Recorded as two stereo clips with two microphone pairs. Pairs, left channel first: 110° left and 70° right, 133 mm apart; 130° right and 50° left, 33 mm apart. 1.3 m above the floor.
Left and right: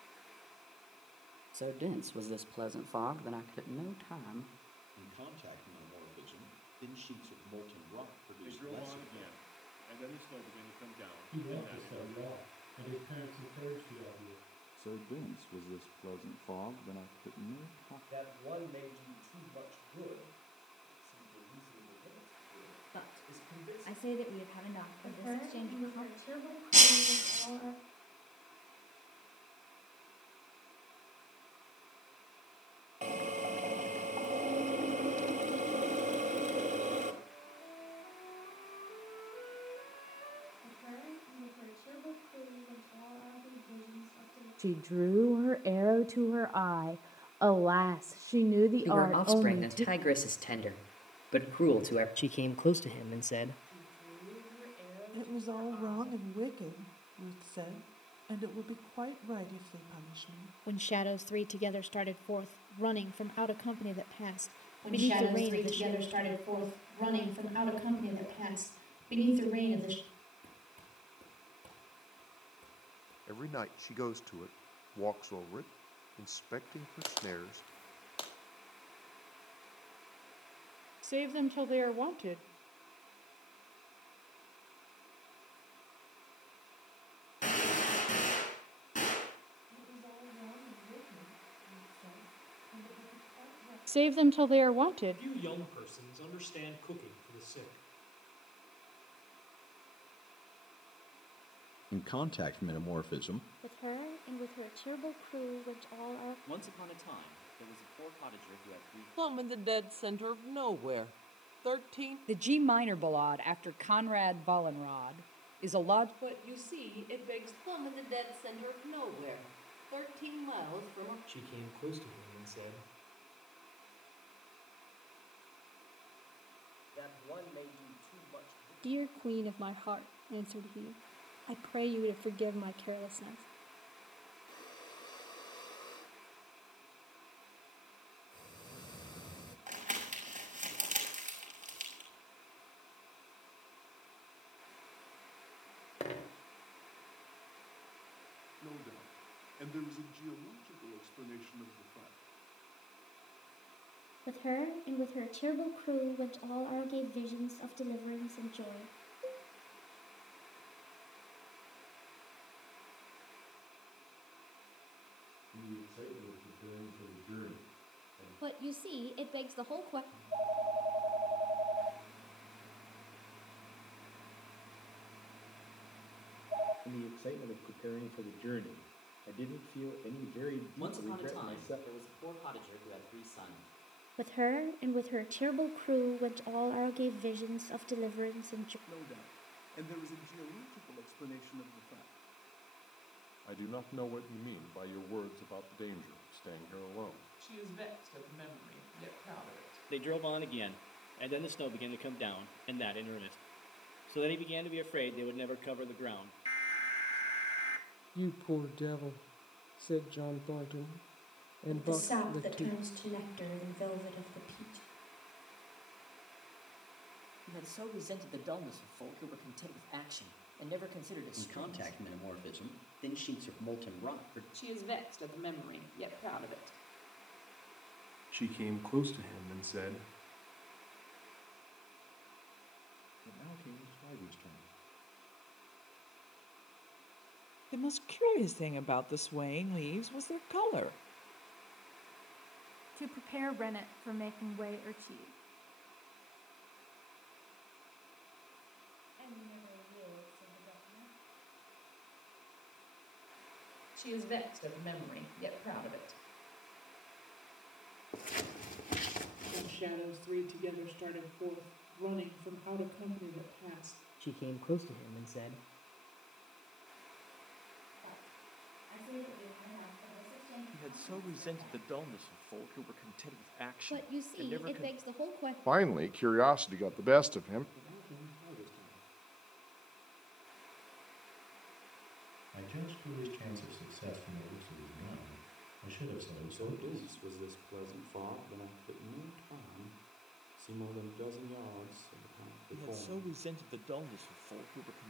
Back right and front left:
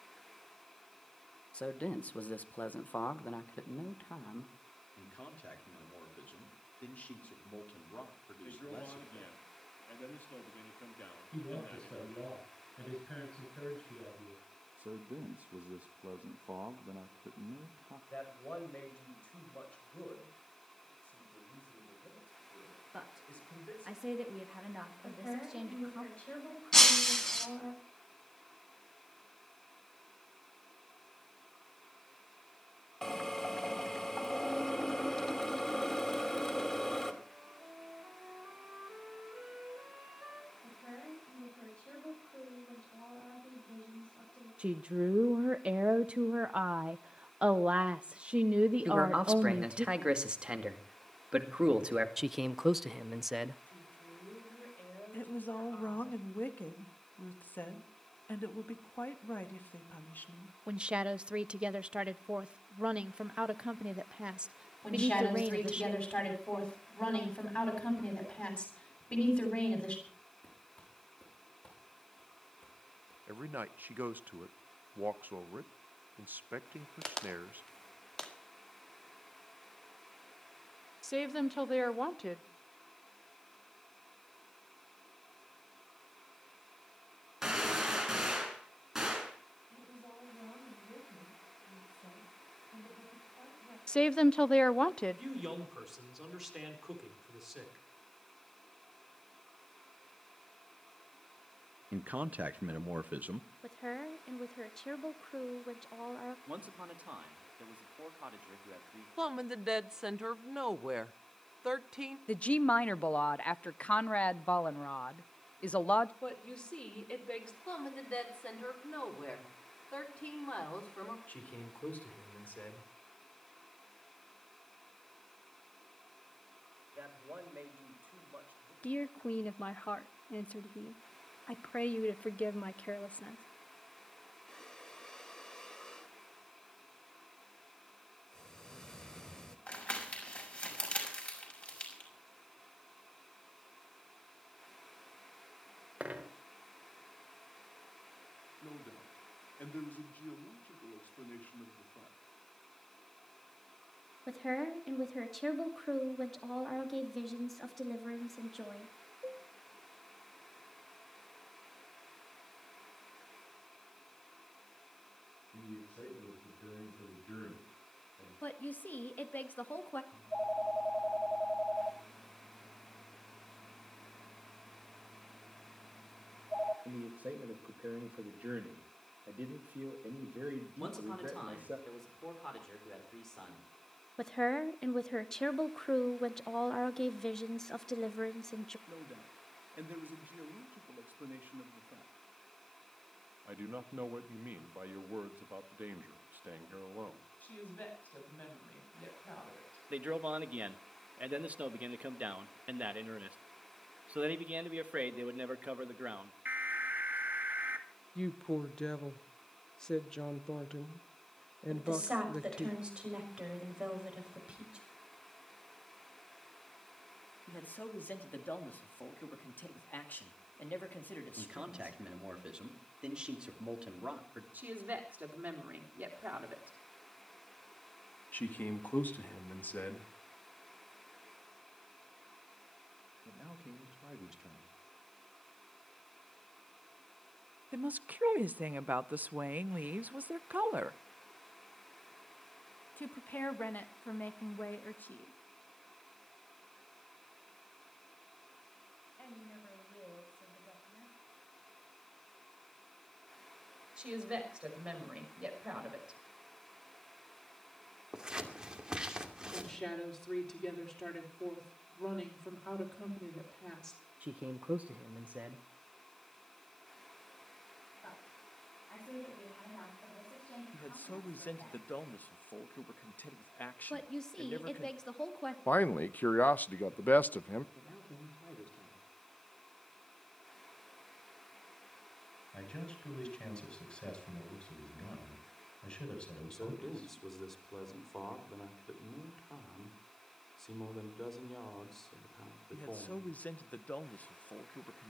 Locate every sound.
1.5 s a man speaking: 80° right, 1.5 m; by 4.5 s 170° right, 2 m
5.0 s a man speaking: 100° right, 3.5 m
8.4 s a man speaking: 145° right, 2.5 m
11.3 s a man speaking: 70° right, 6.5 m
14.8 s a man speaking: 70° left, 1.1 m
18.1 s a man speaking: 100° right, 6.5 m
22.9 s a woman speaking: 130° left, 2 m
25.0 s a woman speaking: straight behind, 9 m
26.7 s breaking glass: 60° right, 3 m
33.0 s a drill: 55° right, 3 m
37.2 s a flute: 95° left, 6.5 m
40.6 s a woman speaking: 175° left, 7.5 m
44.6 s a woman speaking: straight ahead, 0.6 m
48.9 s a man speaking: 110° left, 2.0 m
52.2 s a man speaking: 135° left, 0.7 m
53.7 s a woman speaking: 150° right, 6 m
55.1 s a woman speaking: 125° right, 2 m
60.7 s a woman speaking: 105° left, 0.7 m
64.8 s a woman speaking: 85° right, 7.5 m
70.1 s footsteps: 85° right, 9 m; by 73.2 s 90° right, 7 m
73.3 s a man speaking: 50° left, 0.7 m
77.0 s a crack: 160° left, 2.5 m
81.0 s a woman speaking: 45° right, 1.0 m
87.4 s a gunshot: 125° left, 5.5 m
89.7 s a woman speaking: 130° right, 9 m
93.9 s a woman speaking: 90° right, 0.5 m
95.2 s a man speaking: 135° left, 4.5 m
101.9 s a man speaking: 65° left, 0.7 m
103.6 s a woman speaking: 155° left, 0.9 m
106.5 s a man speaking: 90° left, 1.9 m
109.2 s a woman speaking: 25° right, 0.6 m
112.3 s a woman speaking: 90° right, 0.5 m
116.2 s a woman speaking: 75° right, 3.5 m
117.7 s a woman speaking: 90° right, 4 m
121.3 s a man speaking: 105° right, 3.5 m
127.0 s a man speaking: 60° left, 3 m
128.8 s a woman speaking: 110° right, 0.8 m
134.5 s breathing: 165° left, 1.8 m
139.7 s crumpling: 85° right, 6 m
146.0 s a dropped coin: 85° left, 2 m
148.6 s a man speaking: 155° right, 3 m
154.3 s a woman speaking: 145° left, 2.5 m
159.2 s a cowbell: straight ahead, 1.2 m
165.5 s a man speaking: 130° right, 8 m
168.4 s a woman speaking: 120° right, 2 m
170.1 s a phone ringing: 70° right, 1.4 m
176.8 s a man speaking: 75° left, 2.5 m
180.8 s a man speaking: 155° left, 5 m
184.2 s a woman speaking: 60° right, 1.1 m
188.9 s a man speaking: 45° left, 1.9 m
193.4 s a man speaking: 55° left, 1.4 m
197.4 s a woman speaking: 155° right, 7.5 m
199.9 s a man speaking: 90° left, 1.2 m
206.4 s an alarm: 70° left, 2.5 m
208.2 s a woman speaking: 165° left, 1.2 m
211.7 s a woman speaking: 110° left, 6 m
217.5 s a man speaking: 130° right, 3 m
221.4 s a man speaking: 110° left, 3 m
224.5 s a woman speaking: 75° left, 3.5 m
228.3 s a man speaking: 145° right, 2.0 m
233.2 s a man speaking: 125° left, 2.0 m
237.7 s a woman speaking: 80° left, 0.7 m
243.0 s a woman speaking: 145° right, 1.4 m
249.2 s a woman speaking: 95° right, 6.5 m
254.0 s a woman speaking: 110° left, 5.5 m
258.1 s scissors: 115° left, 2.5 m
259.5 s a woman speaking: 70° right, 3.5 m
264.2 s a man speaking: 80° left, 1.0 m
268.0 s a woman speaking: 90° right, 9 m
270.7 s a man speaking: 150° right, 1.2 m
273.9 s a woman speaking: 60° right, 2.5 m
275.7 s a man speaking: 150° right, 0.8 m
277.8 s a man speaking: 80° right, 3 m
282.5 s a man speaking: 75° right, 7 m
286.5 s a man speaking: 50° right, 2.5 m
292.7 s a man speaking: 100° right, 1.1 m